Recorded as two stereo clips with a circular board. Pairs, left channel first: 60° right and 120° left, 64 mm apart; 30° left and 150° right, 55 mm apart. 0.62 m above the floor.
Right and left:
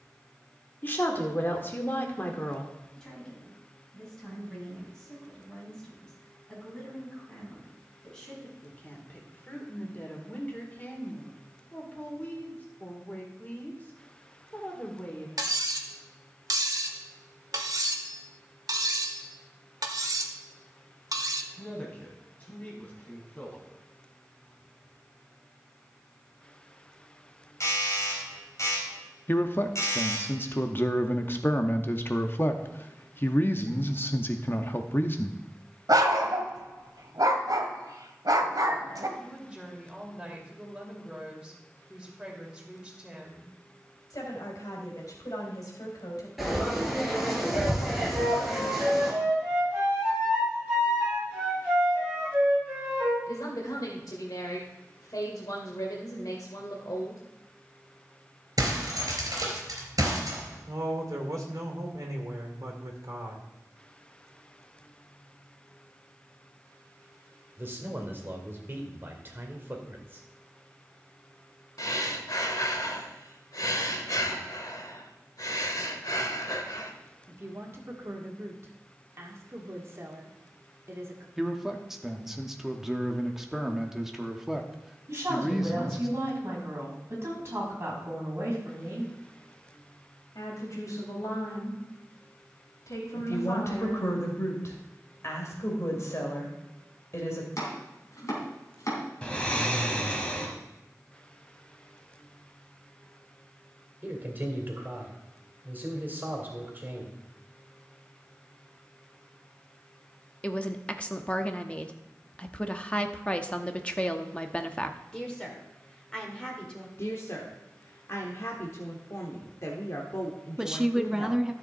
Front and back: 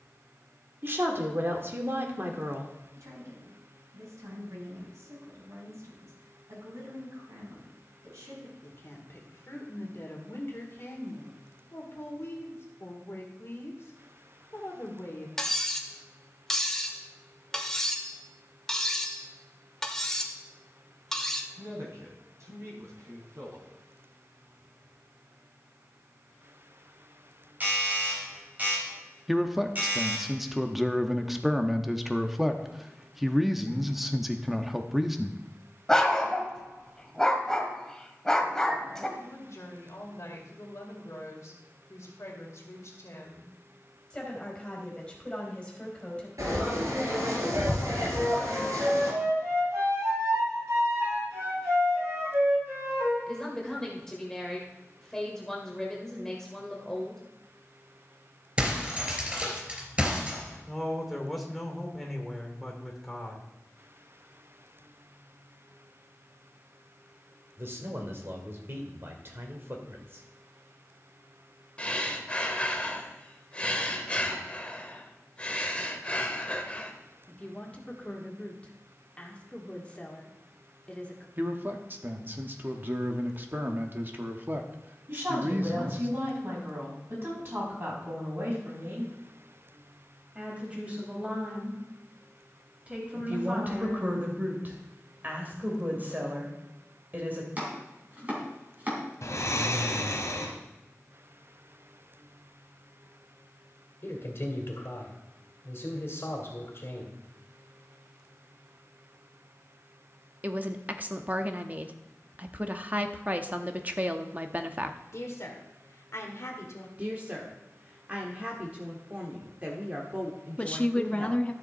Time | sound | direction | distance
0.8 | a woman speaking | 115° right | 1.6 m
3.0 | a woman speaking | 140° right | 5 m
8.6 | a woman speaking | straight ahead | 2 m
15.4 | cutlery clinking | 110° left | 1.1 m
21.5 | a man speaking | 125° right | 4 m
27.6 | a doorbell | 95° right | 4 m
29.3 | a man speaking | 65° right | 0.8 m
35.9 | a dog barking | 110° left | 1.3 m
39.2 | a woman speaking | 45° left | 2.5 m
44.1 | a woman speaking | 40° right | 3 m
46.4 | frying | 150° right | 3 m
48.1 | a flute | 170° right | 5.5 m
53.3 | a woman speaking | 50° right | 2.0 m
58.6 | breaking glass | 145° left | 3.5 m
60.7 | a man speaking | 120° left | 2.5 m
67.6 | a man speaking | 175° left | 2 m
71.8 | breathing | 35° right | 1.2 m
77.3 | a woman speaking | 90° left | 1.8 m
81.4 | a man speaking | 160° right | 1.1 m
85.1 | a woman speaking | 170° left | 5 m
90.3 | a woman speaking | 85° right | 4 m
93.2 | a woman speaking | 95° right | 3 m
97.6 | chopping | 90° right | 3.5 m
99.2 | snoring | 15° left | 1.5 m
104.0 | a man speaking | 60° left | 2.5 m
110.4 | a woman speaking | 120° right | 0.7 m
115.1 | a woman speaking | 15° left | 1.8 m
117.0 | a woman speaking | 95° right | 1.3 m
120.6 | a woman speaking | 55° left | 0.6 m